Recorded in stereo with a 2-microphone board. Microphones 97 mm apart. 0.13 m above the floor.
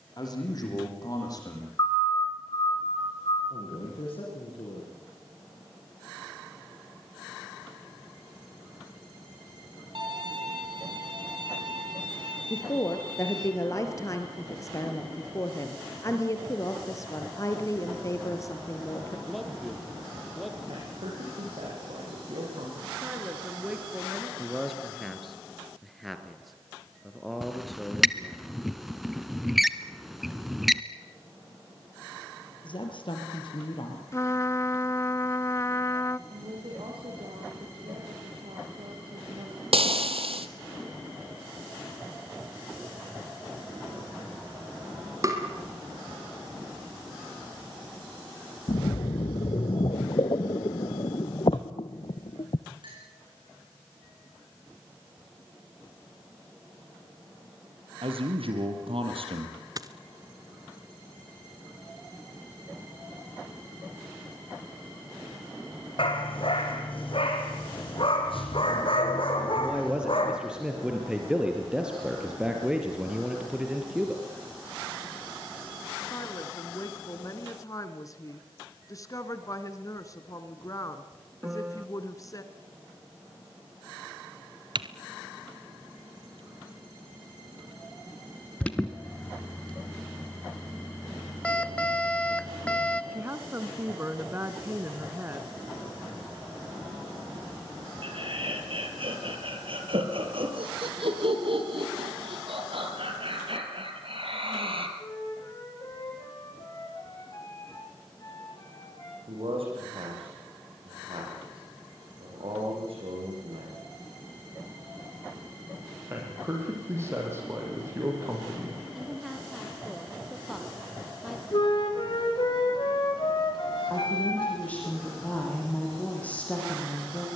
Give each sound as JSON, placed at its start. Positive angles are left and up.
{"t": 0.2, "sound": "a man speaking", "side_deg": 45, "distance_m": 7.5}
{"t": 1.8, "sound": "a siren", "side_deg": 45, "distance_m": 2.5}
{"t": 3.5, "sound": "a man speaking", "side_deg": 65, "distance_m": 6.5}
{"t": 9.9, "sound": "a violin", "side_deg": -55, "distance_m": 4.0}
{"t": 12.5, "sound": "a woman speaking", "side_deg": 35, "distance_m": 3.0}
{"t": 19.3, "sound": "a man speaking", "side_deg": 0, "distance_m": 3.5}
{"t": 20.7, "sound": "a man speaking", "side_deg": -80, "distance_m": 8.0}
{"t": 23.0, "sound": "a woman speaking", "side_deg": -15, "distance_m": 2.5}
{"t": 24.4, "sound": "a man speaking", "side_deg": 0, "distance_m": 2.5}
{"t": 27.4, "sound": "a squeak", "side_deg": 0, "distance_m": 0.8}
{"t": 32.6, "sound": "a woman speaking", "side_deg": 60, "distance_m": 4.0}
{"t": 34.1, "sound": "a trumpet", "side_deg": 30, "distance_m": 0.5}
{"t": 36.3, "sound": "a woman speaking", "side_deg": -65, "distance_m": 5.5}
{"t": 39.7, "sound": "frying", "side_deg": -75, "distance_m": 1.2}
{"t": 45.2, "sound": "tapping", "side_deg": -35, "distance_m": 3.5}
{"t": 48.7, "sound": "a splash", "side_deg": 65, "distance_m": 1.0}
{"t": 52.8, "sound": "a clink", "side_deg": -55, "distance_m": 9.0}
{"t": 58.0, "sound": "a man speaking", "side_deg": -70, "distance_m": 4.0}
{"t": 59.8, "sound": "a dropped coin", "side_deg": -40, "distance_m": 0.8}
{"t": 66.0, "sound": "a dog barking", "side_deg": 65, "distance_m": 3.0}
{"t": 69.5, "sound": "a man speaking", "side_deg": -10, "distance_m": 3.5}
{"t": 76.1, "sound": "a woman speaking", "side_deg": 35, "distance_m": 2.0}
{"t": 81.4, "sound": "a piano", "side_deg": -15, "distance_m": 1.1}
{"t": 84.8, "sound": "typing on a keyboard", "side_deg": -55, "distance_m": 0.8}
{"t": 88.6, "sound": "an alarm", "side_deg": 10, "distance_m": 1.1}
{"t": 93.1, "sound": "a woman speaking", "side_deg": -25, "distance_m": 1.1}
{"t": 98.0, "sound": "laughter", "side_deg": -65, "distance_m": 4.0}
{"t": 105.0, "sound": "a flute", "side_deg": 35, "distance_m": 9.5}
{"t": 109.3, "sound": "a man speaking", "side_deg": -70, "distance_m": 9.0}
{"t": 116.1, "sound": "a man speaking", "side_deg": -25, "distance_m": 5.5}
{"t": 119.0, "sound": "a woman speaking", "side_deg": -5, "distance_m": 3.5}
{"t": 121.5, "sound": "a flute", "side_deg": 50, "distance_m": 5.5}
{"t": 123.9, "sound": "a woman speaking", "side_deg": 15, "distance_m": 6.0}